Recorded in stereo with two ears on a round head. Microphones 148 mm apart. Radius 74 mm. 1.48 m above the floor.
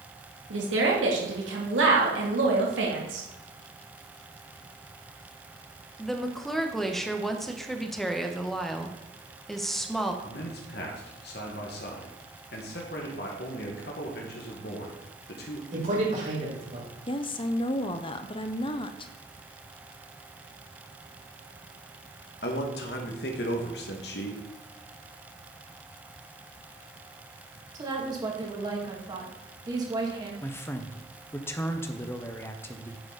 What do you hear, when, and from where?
0.5 s a woman speaking: 80° right, 2.5 m
6.0 s a woman speaking: 5° left (ahead or behind), 1.2 m
10.2 s a man speaking: 65° left (ahead or behind), 1.7 m
15.7 s a man speaking: 45° right (ahead or behind), 5 m
17.1 s a woman speaking: 30° left (ahead or behind), 0.8 m
22.4 s a man speaking: 65° left (ahead or behind), 1.7 m
27.8 s a woman speaking: 25° right (ahead or behind), 2.5 m
30.4 s a man speaking: 15° left (ahead or behind), 0.9 m